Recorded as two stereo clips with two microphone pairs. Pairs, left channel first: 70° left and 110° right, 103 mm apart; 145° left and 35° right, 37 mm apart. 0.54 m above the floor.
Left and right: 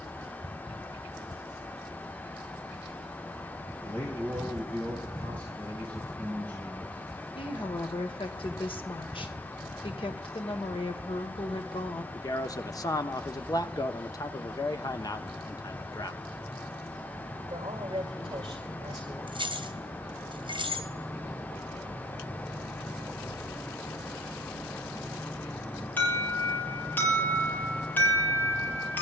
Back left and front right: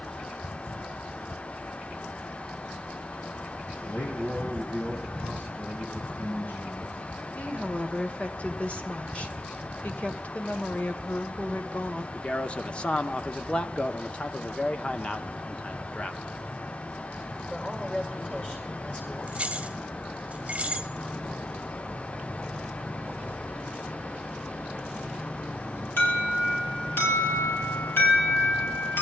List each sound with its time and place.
3.8 s a man speaking: 145° left, 4 m
7.3 s a woman speaking: 95° left, 1.8 m
12.1 s a man speaking: 105° left, 0.8 m
17.5 s a man speaking: 155° right, 9 m
19.3 s keys jangling: 90° right, 1.0 m
26.0 s an alarm: 140° left, 6.5 m